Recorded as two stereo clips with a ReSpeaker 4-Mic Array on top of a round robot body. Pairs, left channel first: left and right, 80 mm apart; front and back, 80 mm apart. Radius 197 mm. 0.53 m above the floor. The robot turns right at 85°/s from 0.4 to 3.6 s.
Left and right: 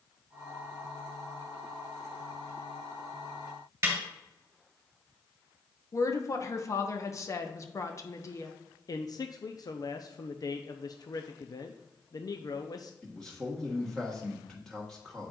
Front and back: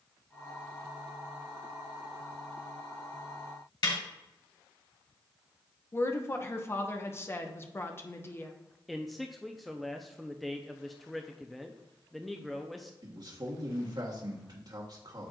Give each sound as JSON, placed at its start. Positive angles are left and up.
{"t": 3.8, "sound": "a snare drum", "azimuth_deg": -25, "distance_m": 2.5}
{"t": 5.9, "sound": "a woman speaking", "azimuth_deg": 55, "distance_m": 1.4}
{"t": 8.9, "sound": "a man speaking", "azimuth_deg": 90, "distance_m": 0.9}
{"t": 13.0, "sound": "a man speaking", "azimuth_deg": 175, "distance_m": 1.6}